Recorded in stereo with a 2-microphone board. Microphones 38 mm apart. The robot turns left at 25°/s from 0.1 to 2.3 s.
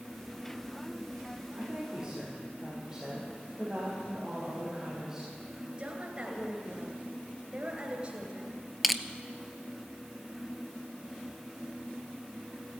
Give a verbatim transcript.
I think we said, uh, said for that and all other colors. Don't let that worry you. There are other children.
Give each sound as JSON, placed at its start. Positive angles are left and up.
{"t": 1.6, "sound": "a woman speaking", "side_deg": -30, "distance_m": 5.5}
{"t": 5.8, "sound": "a woman speaking", "side_deg": -30, "distance_m": 2.5}
{"t": 8.8, "sound": "crushing", "side_deg": 0, "distance_m": 0.6}